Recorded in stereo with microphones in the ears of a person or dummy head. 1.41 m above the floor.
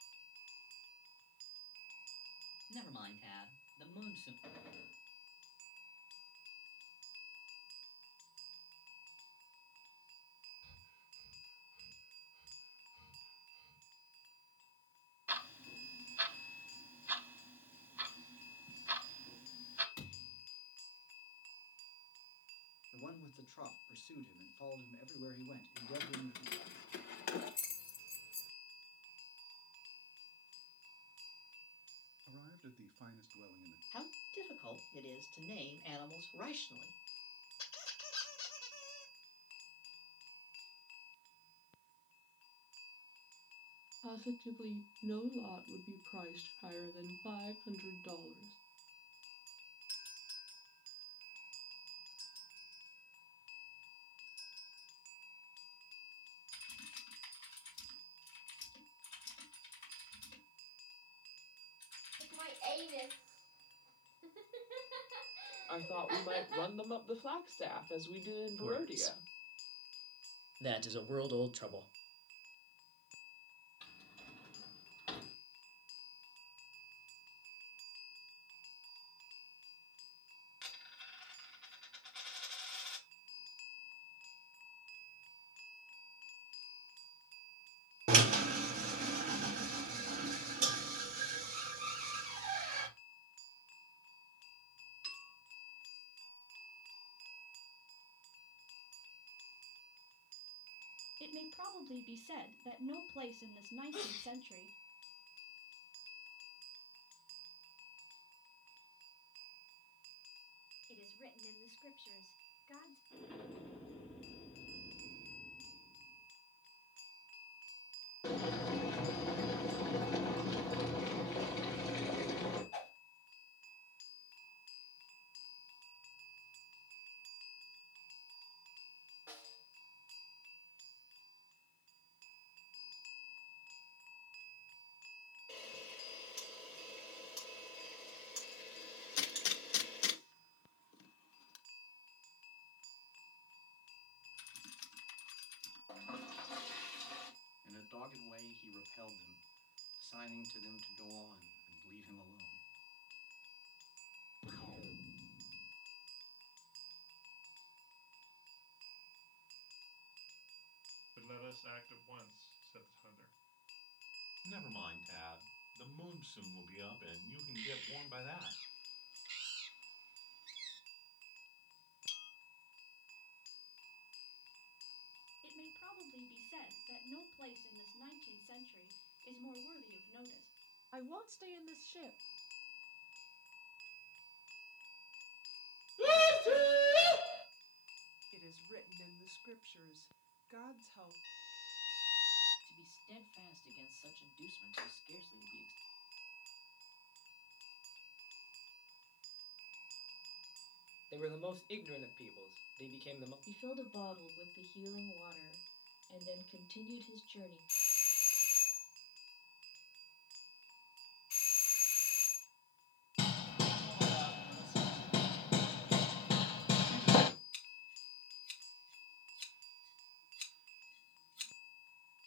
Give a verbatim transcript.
Never mind, Tab. The moon soon... The one with the trough pursued him and followed him everywhere he went, endeavoring to... Arrived at the finest dwelling in the... How difficult it is to name animals rationally. Positively, no lot would be priced higher than five hundred dollars. I thought we might run them up the Flagstaff as we did in Barodia. That is a world-old trouble. It may probably be said that no place in this nineteenth century it is written in the scriptures, God's... In a dogged way, he repelled them, signing to them to go on and leave him alone. But let us act at once, said the thunder. Never mind, Tab. The moon soon will be up, and you can get warm by that. It may probably be said that no place in this nineteenth century is more worthy of notice. I won't stay in this ship. It is written in the scriptures, God's help. To be steadfast against such inducements is scarcely to be expected. They were the most ignorant of peoples. They became the most... He filled a bottle with the healing water, and then continued his journey.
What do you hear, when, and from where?
2.7 s a man speaking: 50° left (ahead or behind), 1.7 m
4.4 s a gunshot: 5° right (ahead or behind), 2 m
10.6 s breathing: 35° left (ahead or behind), 2.5 m
15.3 s ticking: 10° right (ahead or behind), 0.6 m
20.0 s a thud: 15° left (ahead or behind), 3 m
22.9 s a man speaking: 65° left (ahead or behind), 1.3 m
25.8 s keys jangling: 50° left (ahead or behind), 0.7 m
32.3 s a man speaking: 60° right (ahead or behind), 0.6 m
33.9 s a man speaking: 15° left (ahead or behind), 2.5 m
37.6 s a squeak: 35° left (ahead or behind), 2.5 m
44.0 s a woman speaking: 5° right (ahead or behind), 0.7 m
49.9 s a doorbell: 15° left (ahead or behind), 2 m
56.5 s typing on a keyboard: 35° left (ahead or behind), 2.5 m
62.2 s laughter: 45° right (ahead or behind), 0.6 m
65.7 s a woman speaking: 10° left (ahead or behind), 5 m
68.6 s a man speaking: 25° right (ahead or behind), 0.6 m
73.8 s a drawer: 15° left (ahead or behind), 4.5 m
80.6 s a dropped coin: 5° left (ahead or behind), 1.5 m
88.1 s a drill: 40° right (ahead or behind), 0.7 m
95.0 s a bell: 5° left (ahead or behind), 4 m
101.2 s a woman speaking: 30° right (ahead or behind), 1.0 m
103.9 s a sneeze: 65° left (ahead or behind), 1.5 m
110.9 s a woman speaking: 20° left (ahead or behind), 2 m
113.1 s an explosion: 5° left (ahead or behind), 3.5 m
118.2 s boiling: 20° left (ahead or behind), 1.4 m
122.7 s a whoosh: 35° left (ahead or behind), 1.9 m
129.3 s a snare drum: 5° right (ahead or behind), 0.8 m
135.5 s a camera shutter: centre (ahead or behind), 3.5 m
139.2 s a gunshot: 75° left (ahead or behind), 0.7 m
144.3 s typing on a keyboard: 85° left, 0.9 m
145.9 s a toilet flushing: 20° left (ahead or behind), 1.5 m
147.6 s a man speaking: 10° left (ahead or behind), 3.5 m
154.4 s an explosion: 35° left (ahead or behind), 0.5 m
161.2 s a man speaking: 35° right (ahead or behind), 0.8 m
164.4 s a man speaking: centre (ahead or behind), 1.6 m
167.6 s a bird: 55° right (ahead or behind), 0.6 m
172.1 s a bell: 50° left (ahead or behind), 1.9 m
175.4 s a woman speaking: 35° left (ahead or behind), 2.5 m
180.9 s a woman speaking: 10° right (ahead or behind), 0.6 m
186.0 s a scream: centre (ahead or behind), 1.8 m
188.3 s a woman speaking: 50° right (ahead or behind), 0.6 m
191.2 s a violin: 5° left (ahead or behind), 4.5 m
192.7 s a man speaking: 10° left (ahead or behind), 3.5 m
194.7 s a clap: 35° left (ahead or behind), 2.5 m
201.1 s a man speaking: centre (ahead or behind), 1.1 m
203.5 s a woman speaking: 40° left (ahead or behind), 1.6 m
207.7 s a doorbell: 75° left (ahead or behind), 1.3 m
213.2 s hammering: 30° left (ahead or behind), 0.7 m
217.5 s scissors: 10° left (ahead or behind), 1.1 m